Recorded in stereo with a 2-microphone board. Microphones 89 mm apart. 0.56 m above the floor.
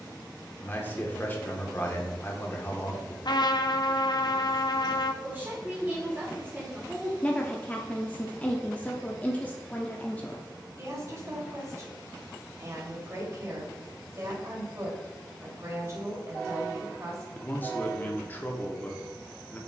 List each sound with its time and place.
0.6 s a man speaking: 25° left (ahead or behind), 1.5 m
3.2 s a trumpet: 60° left (ahead or behind), 0.5 m
5.2 s a woman speaking: 25° right (ahead or behind), 1.6 m
7.2 s a woman speaking: 20° left (ahead or behind), 0.7 m
10.8 s a woman speaking: 40° right (ahead or behind), 3 m
17.4 s a man speaking: 25° left (ahead or behind), 1.0 m